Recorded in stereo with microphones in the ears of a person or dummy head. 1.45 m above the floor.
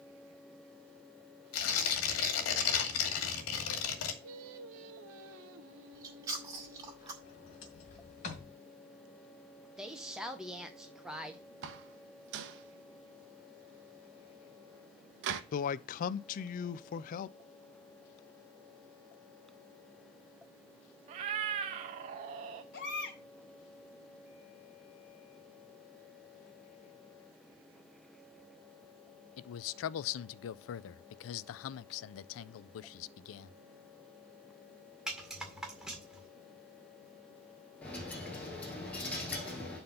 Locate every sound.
1.5 s tearing paper: 75° left (ahead or behind), 2.5 m
4.2 s singing: 70° right (ahead or behind), 1.4 m
5.9 s chewing: 20° right (ahead or behind), 2 m
7.2 s a sliding door: 45° left (ahead or behind), 2.5 m
9.8 s a woman speaking: 5° right (ahead or behind), 0.9 m
11.6 s a door slam: 60° right (ahead or behind), 1.1 m
15.5 s a man speaking: 45° left (ahead or behind), 0.5 m
21.1 s a cat meowing: 25° right (ahead or behind), 0.7 m
22.7 s a baby crying: 55° left (ahead or behind), 3.5 m
29.4 s a man speaking: 70° left (ahead or behind), 0.5 m
35.1 s a rattle: 5° right (ahead or behind), 2.0 m
37.8 s a dropped coin: 5° left (ahead or behind), 1.5 m